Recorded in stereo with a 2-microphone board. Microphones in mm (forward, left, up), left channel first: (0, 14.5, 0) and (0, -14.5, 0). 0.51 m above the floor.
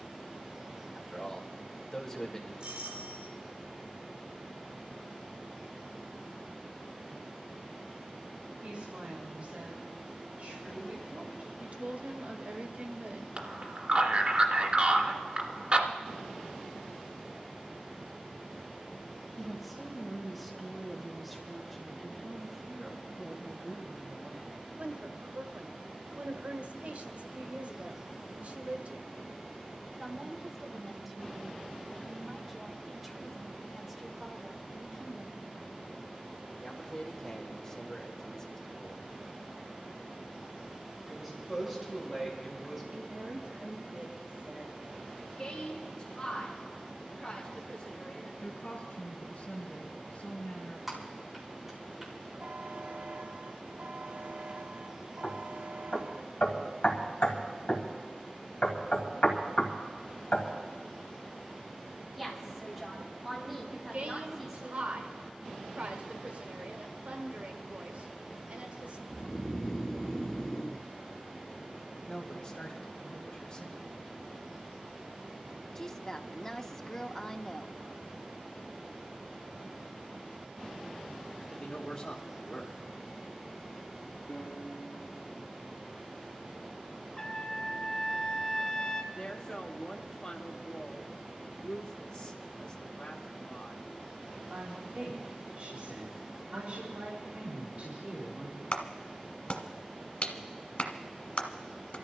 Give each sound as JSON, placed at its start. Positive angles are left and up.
{"t": 0.9, "sound": "a man speaking", "side_deg": 25, "distance_m": 1.7}
{"t": 2.6, "sound": "a doorbell", "side_deg": -40, "distance_m": 4.5}
{"t": 8.6, "sound": "a woman speaking", "side_deg": -55, "distance_m": 3.0}
{"t": 11.6, "sound": "a woman speaking", "side_deg": -60, "distance_m": 1.8}
{"t": 13.4, "sound": "a man speaking", "side_deg": -45, "distance_m": 1.9}
{"t": 19.4, "sound": "a woman speaking", "side_deg": 5, "distance_m": 2.5}
{"t": 24.8, "sound": "a woman speaking", "side_deg": -65, "distance_m": 1.7}
{"t": 30.0, "sound": "a woman speaking", "side_deg": 0, "distance_m": 1.9}
{"t": 36.6, "sound": "a man speaking", "side_deg": 25, "distance_m": 1.9}
{"t": 41.1, "sound": "a woman speaking", "side_deg": -5, "distance_m": 8.0}
{"t": 42.9, "sound": "a woman speaking", "side_deg": -35, "distance_m": 5.0}
{"t": 45.2, "sound": "a woman speaking", "side_deg": 25, "distance_m": 3.5}
{"t": 48.4, "sound": "a woman speaking", "side_deg": 60, "distance_m": 2.5}
{"t": 50.9, "sound": "typing on a keyboard", "side_deg": -5, "distance_m": 4.0}
{"t": 52.4, "sound": "a buzzer", "side_deg": -75, "distance_m": 0.7}
{"t": 55.2, "sound": "knocking", "side_deg": 50, "distance_m": 2.5}
{"t": 62.1, "sound": "a woman speaking", "side_deg": 0, "distance_m": 4.5}
{"t": 63.7, "sound": "a woman speaking", "side_deg": -55, "distance_m": 1.6}
{"t": 69.1, "sound": "snoring", "side_deg": 25, "distance_m": 0.7}
{"t": 72.0, "sound": "a man speaking", "side_deg": 30, "distance_m": 2.5}
{"t": 75.8, "sound": "a woman speaking", "side_deg": 20, "distance_m": 0.7}
{"t": 81.4, "sound": "a man speaking", "side_deg": 40, "distance_m": 1.3}
{"t": 84.3, "sound": "a piano", "side_deg": 35, "distance_m": 5.5}
{"t": 87.2, "sound": "a trumpet", "side_deg": 30, "distance_m": 1.2}
{"t": 89.1, "sound": "a woman speaking", "side_deg": 40, "distance_m": 0.9}
{"t": 94.5, "sound": "a woman speaking", "side_deg": -60, "distance_m": 3.5}
{"t": 98.7, "sound": "a clap", "side_deg": 50, "distance_m": 1.4}